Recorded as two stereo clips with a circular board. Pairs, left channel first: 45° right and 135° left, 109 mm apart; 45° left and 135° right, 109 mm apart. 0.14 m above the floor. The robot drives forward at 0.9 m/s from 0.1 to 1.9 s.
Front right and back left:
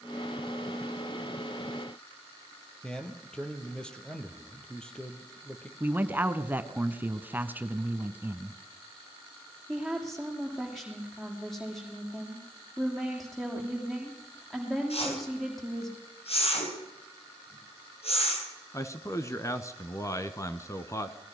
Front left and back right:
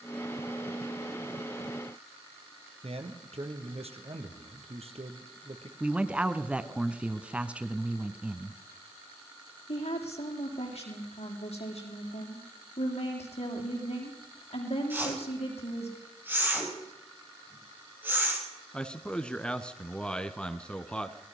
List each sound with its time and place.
2.8 s a man speaking: 125° right, 3.5 m
5.8 s a man speaking: 170° left, 1.4 m
9.7 s a woman speaking: 45° left, 7.5 m
14.9 s a whoosh: 65° right, 4.5 m
18.7 s a man speaking: 25° right, 1.4 m